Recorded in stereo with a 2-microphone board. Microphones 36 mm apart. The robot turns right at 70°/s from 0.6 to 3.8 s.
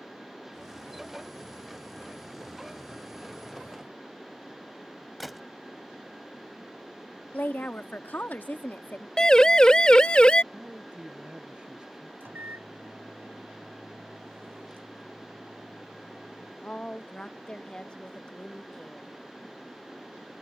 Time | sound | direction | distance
5.2 | a gunshot | centre (ahead or behind) | ?
7.3 | a woman speaking | 55° left (ahead or behind) | ?
9.2 | a siren | 20° left (ahead or behind) | ?
10.5 | a man speaking | 30° right (ahead or behind) | ?
12.2 | a microwave | 85° right | ?
16.6 | a woman speaking | 25° left (ahead or behind) | ?